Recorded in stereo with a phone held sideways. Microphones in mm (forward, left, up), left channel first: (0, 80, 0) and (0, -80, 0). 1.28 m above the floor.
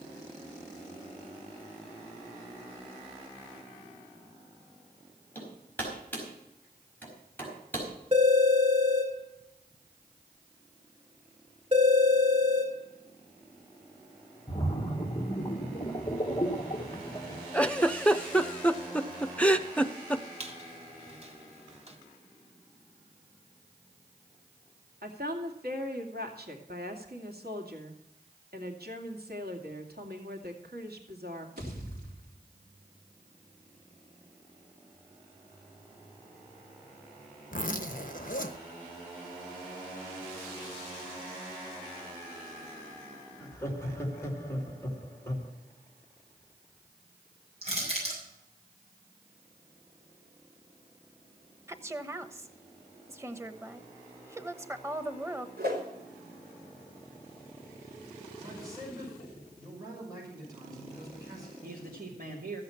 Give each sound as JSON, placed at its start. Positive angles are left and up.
{"t": 5.3, "sound": "hammering", "side_deg": 15, "distance_m": 4.5}
{"t": 8.1, "sound": "a phone ringing", "side_deg": -35, "distance_m": 2.5}
{"t": 14.5, "sound": "a splash", "side_deg": 25, "distance_m": 1.6}
{"t": 17.5, "sound": "a giggle", "side_deg": 5, "distance_m": 0.6}
{"t": 20.4, "sound": "a squeak", "side_deg": -40, "distance_m": 1.6}
{"t": 25.0, "sound": "a woman speaking", "side_deg": -80, "distance_m": 2.5}
{"t": 31.6, "sound": "a pop", "side_deg": -65, "distance_m": 4.0}
{"t": 37.5, "sound": "a zipper", "side_deg": 60, "distance_m": 0.9}
{"t": 43.4, "sound": "laughter", "side_deg": 20, "distance_m": 3.0}
{"t": 47.6, "sound": "crushing", "side_deg": -40, "distance_m": 6.0}
{"t": 51.7, "sound": "a woman speaking", "side_deg": -20, "distance_m": 1.1}
{"t": 55.6, "sound": "a whoosh", "side_deg": -80, "distance_m": 4.0}
{"t": 58.4, "sound": "a man speaking", "side_deg": -20, "distance_m": 6.5}
{"t": 61.6, "sound": "a man speaking", "side_deg": -75, "distance_m": 2.5}